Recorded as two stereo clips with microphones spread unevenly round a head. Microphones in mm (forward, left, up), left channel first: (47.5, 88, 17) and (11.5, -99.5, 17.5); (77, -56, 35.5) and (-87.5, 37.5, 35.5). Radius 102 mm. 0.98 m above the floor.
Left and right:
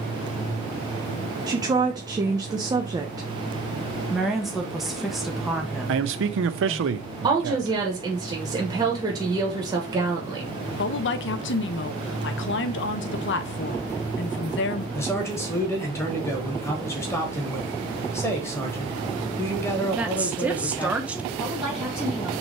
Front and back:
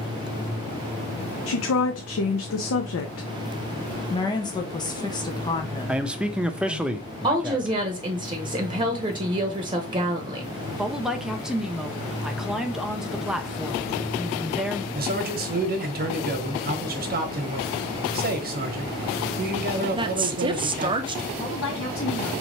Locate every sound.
1.5 s a woman speaking: 30° right, 0.6 m
4.1 s a woman speaking: 15° right, 0.8 m
5.9 s a man speaking: 125° right, 0.6 m
7.2 s a woman speaking: 160° right, 0.9 m
10.8 s a woman speaking: 65° left, 0.7 m
14.9 s a man speaking: 155° left, 1.1 m
20.0 s a woman speaking: 175° right, 0.6 m
21.4 s a woman speaking: 15° right, 2.5 m